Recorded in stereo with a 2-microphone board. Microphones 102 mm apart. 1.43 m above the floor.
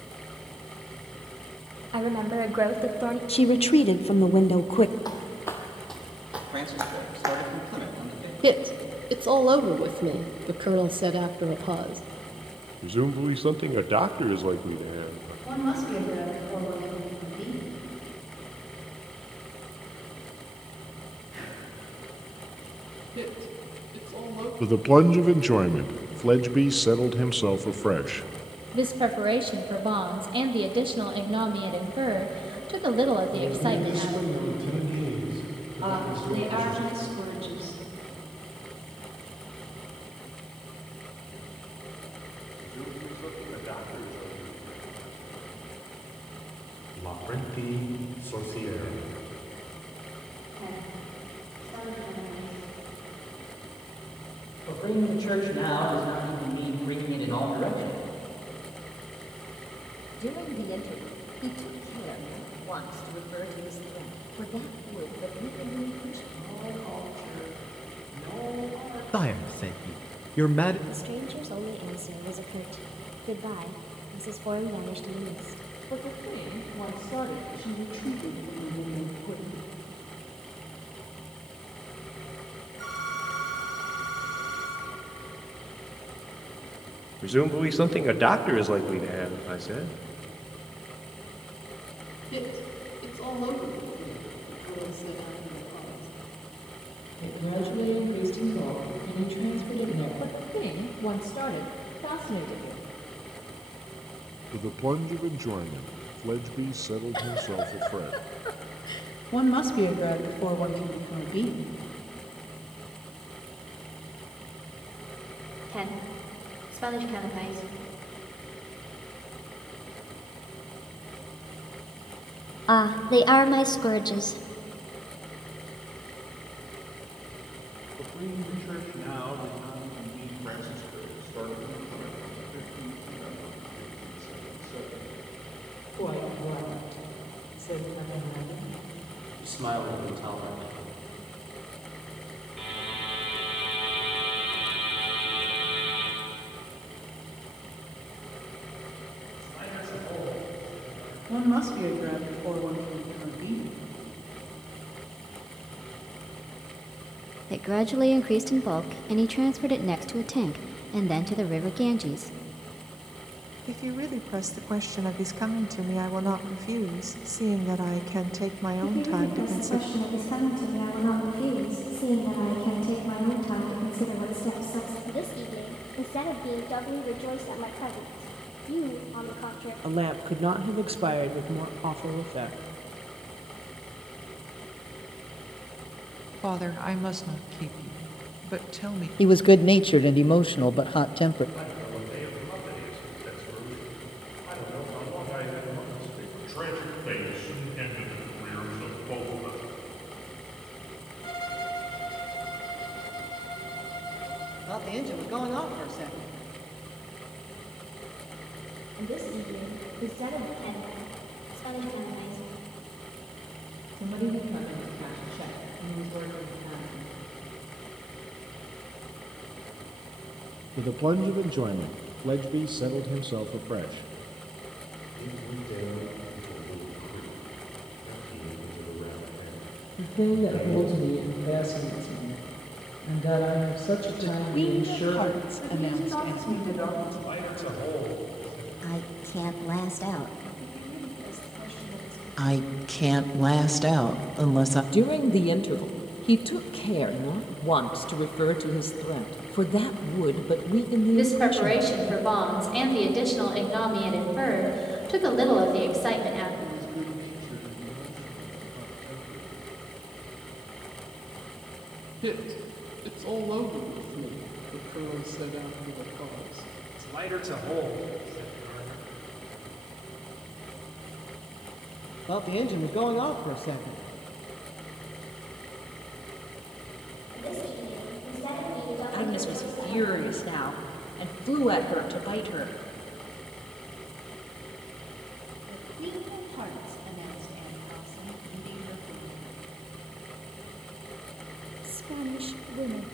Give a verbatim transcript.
I remember a growth of thorny... She retreated from the window quickly. Francis Drake started from Plymouth on the day. It, it's all over with me, the colonel said after a pause. Presumably something a doctor is likely to have. One must be a bit of a forward indeed. It, it's all over. With a plunge of enjoyment, Fledgeby settled himself afresh. This preparation for bonds and the additional ignominy it incurred took a little of the excitement out of it. Ah, they are my scourges. Laurenti Sorciere. But bringing the church now does not even mean bringing it in all directions. During the interview, he took care not once to refer to his threat, for that would but push all culture. No art. Sire, said he, you're mad. The stranger's only answer was a curt goodbye, as his form vanished in the mist. But the thing, once started, she retreated from the window quickly. Presumably something a doctor is likely to have, I said. It, it's all over. It gradually increased in bulk, and he transferred it north. But the thing, once started, fascinated him. With a plunge of enjoyment, Fledgeby settled himself afresh. One must be a grad before one can become a bee. Ten. Spanish canapes. Ah, they are my scourges. Between the church now and the Francis started in fifteen seventy-seven. Quite right, said Fernando. He smiled intolerantly. One must be a grad before one can become a bee. It gradually increased in bulk, and he transferred it next to a tank, and then to the river Ganges. If you really press the question of his coming to me, I will not refuse, seeing that I can take my own time to consider. If you really press the question of his coming to me, I will not refuse, seeing that I can take my own time to consider what steps such. This evening, instead of being doubly rejoiced at my presence, you, on the contrary. A lamp could not have expired with more awful effect. Father, I must not keep you, but tell me. He was good-natured and emotional, but hot-tempered. I don't know what day of the month it is. That's I don't know how long I have months. Tragic fates ended the careers of both of us. Thought the engine was going off for a second. And this evening, instead of the end, Spanish canapes. Somebody had come in to cash a check, and he was working with time. With a plunge of enjoyment, Fledgeby settled himself afresh. The thing that holds me and fascinates me, and that I have such a time being sure hearts announced as we did our spiders a hole. I can't last out. I can't last out unless I... During the interval, he took care not once to refer to his threat, for that would but weaken the This impression. Preparation for bonds and the additional ignominy it inferred took a little of the excitement out of him. It, it's all over with me, the colonel said after the pause. It's lighter to hold. Thought the engine was going off for a second. Agnes was furious now, and flew at her to bite her. The beautiful hearts, announced Anne Carlson, leading her food. Spanish women.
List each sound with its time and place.
1.9 s a woman speaking: 55° right (ahead or behind), 1.4 m; by 3.2 s 5° right (ahead or behind), 1.7 m
3.3 s a woman speaking: 85° left, 0.7 m
5.0 s footsteps: 40° left (ahead or behind), 1.9 m; by 7.4 s 35° right (ahead or behind), 3 m
6.5 s a man speaking: 60° right (ahead or behind), 3 m
8.4 s a woman speaking: 55° right (ahead or behind), 1.0 m
12.8 s a man speaking: 65° right (ahead or behind), 0.8 m
15.4 s a woman speaking: centre (ahead or behind), 8 m
21.3 s breathing: centre (ahead or behind), 6 m
23.1 s a woman speaking: 70° right (ahead or behind), 2.5 m
24.6 s a man speaking: centre (ahead or behind), 0.7 m
28.7 s a woman speaking: 55° right (ahead or behind), 1.7 m
33.3 s a man speaking: 65° right (ahead or behind), 5 m
35.8 s a woman speaking: 85° right, 4 m
42.6 s a man speaking: 30° left (ahead or behind), 4 m
47.0 s a man speaking: 25° left (ahead or behind), 4 m
50.5 s a woman speaking: 35° right (ahead or behind), 4.5 m
54.7 s a man speaking: 45° left (ahead or behind), 6 m
60.2 s a woman speaking: 30° left (ahead or behind), 3 m
66.3 s a woman speaking: 35° right (ahead or behind), 3.5 m
69.1 s a man speaking: 15° left (ahead or behind), 0.7 m
70.9 s a woman speaking: 80° right, 1.5 m
75.9 s a woman speaking: 50° left (ahead or behind), 2.5 m
77.5 s a woman speaking: 80° left, 2.5 m
82.8 s a phone ringing: centre (ahead or behind), 6.5 m
87.2 s a man speaking: centre (ahead or behind), 1.3 m
92.3 s a woman speaking: 80° left, 3.5 m
97.2 s a woman speaking: 80° left, 6.5 m
100.2 s a woman speaking: 75° left (ahead or behind), 1.4 m
104.5 s a man speaking: 35° right (ahead or behind), 0.6 m
107.1 s a giggle: 45° left (ahead or behind), 0.8 m
109.3 s a woman speaking: 60° left (ahead or behind), 1.7 m
115.7 s a woman speaking: 15° right (ahead or behind), 3 m
122.7 s a woman speaking: 45° left (ahead or behind), 0.9 m
128.0 s a man speaking: 15° right (ahead or behind), 2.5 m
130.4 s a man speaking: 30° right (ahead or behind), 5 m
136.0 s a woman speaking: 80° left, 5 m
139.4 s a man speaking: 60° right (ahead or behind), 4.5 m
142.6 s a buzzer: centre (ahead or behind), 8 m
149.4 s a man speaking: 5° left (ahead or behind), 8.5 m
151.3 s a woman speaking: 30° right (ahead or behind), 3 m
157.5 s a woman speaking: centre (ahead or behind), 0.6 m
163.7 s a woman speaking: 35° right (ahead or behind), 0.9 m
168.8 s a woman speaking: 50° left (ahead or behind), 3 m
175.1 s a woman speaking: 70° left (ahead or behind), 1.0 m
179.8 s a woman speaking: 75° right (ahead or behind), 0.9 m
186.4 s a woman speaking: 5° right (ahead or behind), 1.0 m
189.2 s a man speaking: 60° left (ahead or behind), 0.5 m
191.6 s a man speaking: 10° left (ahead or behind), 7 m
196.3 s a man speaking: 5° left (ahead or behind), 8.5 m
201.2 s a violin: 45° left (ahead or behind), 1.6 m
204.7 s a man speaking: 5° left (ahead or behind), 2.5 m
209.0 s a woman speaking: 70° right (ahead or behind), 2 m
210.6 s a woman speaking: 80° left, 5 m
214.0 s a woman speaking: 75° right (ahead or behind), 2.5 m
220.8 s a man speaking: 50° right (ahead or behind), 0.6 m
225.2 s a man speaking: 80° left, 5 m
230.0 s a woman speaking: 65° left (ahead or behind), 1.7 m
234.2 s a woman speaking: 65° left (ahead or behind), 1.3 m
235.6 s a woman speaking: 25° left (ahead or behind), 5 m
237.1 s a man speaking: 70° left (ahead or behind), 7 m
238.8 s a woman speaking: 25° left (ahead or behind), 1.4 m
240.6 s a woman speaking: 85° right, 4 m
242.4 s a woman speaking: centre (ahead or behind), 1.0 m
244.9 s a woman speaking: 65° left (ahead or behind), 1.3 m
251.1 s a woman speaking: centre (ahead or behind), 3.5 m
256.6 s a man speaking: 45° right (ahead or behind), 3.5 m
262.2 s a woman speaking: 55° right (ahead or behind), 2 m
267.0 s a man speaking: 50° right (ahead or behind), 3.5 m
272.3 s a man speaking: 70° left (ahead or behind), 0.9 m
277.3 s a woman speaking: 45° left (ahead or behind), 8.5 m
279.1 s a woman speaking: 65° left (ahead or behind), 1.8 m
285.7 s a woman speaking: 85° right, 3 m
291.8 s a woman speaking: 70° right (ahead or behind), 1.0 m